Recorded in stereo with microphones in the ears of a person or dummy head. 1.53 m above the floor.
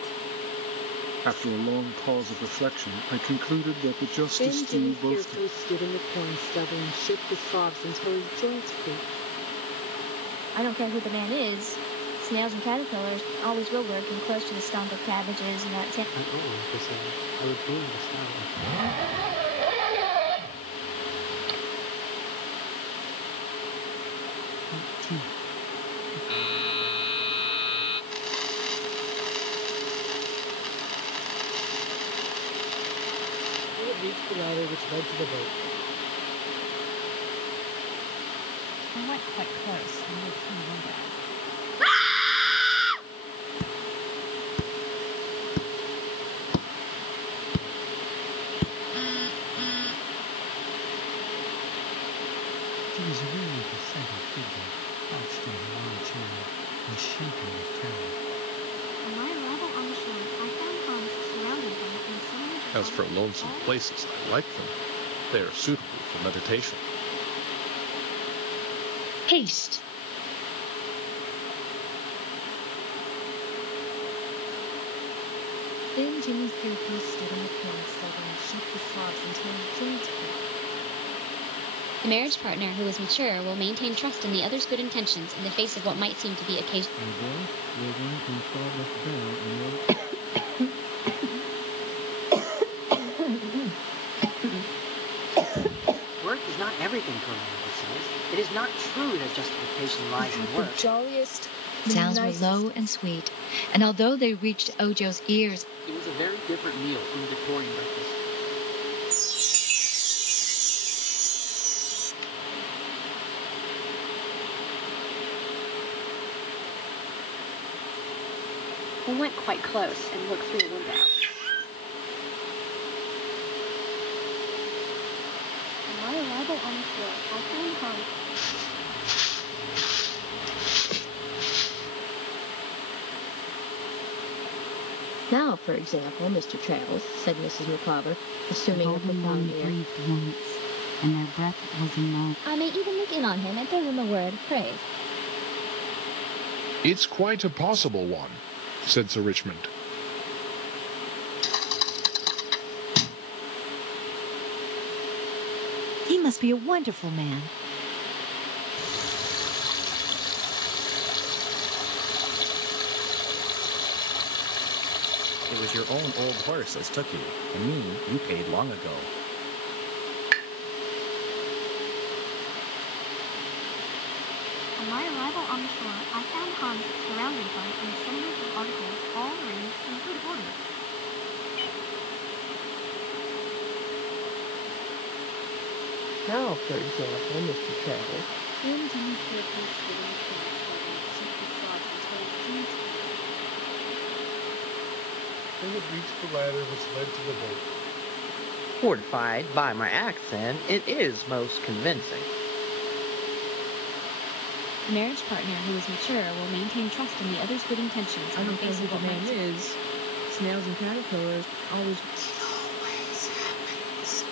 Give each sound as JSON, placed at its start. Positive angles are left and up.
{"t": 1.2, "sound": "a man speaking", "side_deg": -80}
{"t": 4.4, "sound": "a woman speaking", "side_deg": 60}
{"t": 10.6, "sound": "a woman speaking", "side_deg": -30}
{"t": 16.1, "sound": "a man speaking", "side_deg": 80}
{"t": 18.6, "sound": "a zipper", "side_deg": -35}
{"t": 24.7, "sound": "a man speaking", "side_deg": 85}
{"t": 26.3, "sound": "a buzzer", "side_deg": 30}
{"t": 28.1, "sound": "frying", "side_deg": 5}
{"t": 33.8, "sound": "a man speaking", "side_deg": -35}
{"t": 38.9, "sound": "a woman speaking", "side_deg": 40}
{"t": 41.8, "sound": "a scream", "side_deg": -5}
{"t": 43.6, "sound": "footsteps", "side_deg": 70}
{"t": 48.9, "sound": "a phone buzzing", "side_deg": 5}
{"t": 52.9, "sound": "a man speaking", "side_deg": 85}
{"t": 59.0, "sound": "a woman speaking", "side_deg": 30}
{"t": 62.7, "sound": "a man speaking", "side_deg": -75}
{"t": 69.3, "sound": "a woman speaking", "side_deg": 65}
{"t": 76.0, "sound": "a woman speaking", "side_deg": 70}
{"t": 82.0, "sound": "a woman speaking", "side_deg": -30}
{"t": 87.0, "sound": "a man speaking", "side_deg": 40}
{"t": 89.9, "sound": "a cough", "side_deg": -15}
{"t": 96.2, "sound": "a man speaking", "side_deg": 0}
{"t": 100.2, "sound": "a woman speaking", "side_deg": 50}
{"t": 101.9, "sound": "a woman speaking", "side_deg": 55}
{"t": 105.9, "sound": "a man speaking", "side_deg": 25}
{"t": 109.1, "sound": "a chime", "side_deg": -35}
{"t": 112.2, "sound": "a finger snap", "side_deg": 20}
{"t": 119.1, "sound": "a woman speaking", "side_deg": 5}
{"t": 120.6, "sound": "a bird", "side_deg": -45}
{"t": 125.9, "sound": "a woman speaking", "side_deg": -20}
{"t": 128.4, "sound": "footsteps", "side_deg": 80}
{"t": 130.9, "sound": "a snare drum", "side_deg": 75}
{"t": 135.3, "sound": "a woman speaking", "side_deg": 70}
{"t": 138.7, "sound": "a woman speaking", "side_deg": 40}
{"t": 142.4, "sound": "a woman speaking", "side_deg": -25}
{"t": 146.8, "sound": "a man speaking", "side_deg": -45}
{"t": 151.4, "sound": "a thud", "side_deg": 70}
{"t": 156.1, "sound": "a woman speaking", "side_deg": -40}
{"t": 158.8, "sound": "a running tap", "side_deg": 20}
{"t": 165.5, "sound": "a man speaking", "side_deg": -50}
{"t": 170.3, "sound": "tapping", "side_deg": -55}
{"t": 174.8, "sound": "a woman speaking", "side_deg": 10}
{"t": 181.6, "sound": "a cat meowing", "side_deg": 65}
{"t": 186.3, "sound": "a woman speaking", "side_deg": 10}
{"t": 188.6, "sound": "a woman speaking", "side_deg": 65}
{"t": 195.6, "sound": "a man speaking", "side_deg": -15}
{"t": 198.8, "sound": "a woman speaking", "side_deg": 10}
{"t": 204.9, "sound": "a woman speaking", "side_deg": 35}
{"t": 208.3, "sound": "a woman speaking", "side_deg": -60}
{"t": 212.2, "sound": "whispering", "side_deg": 60}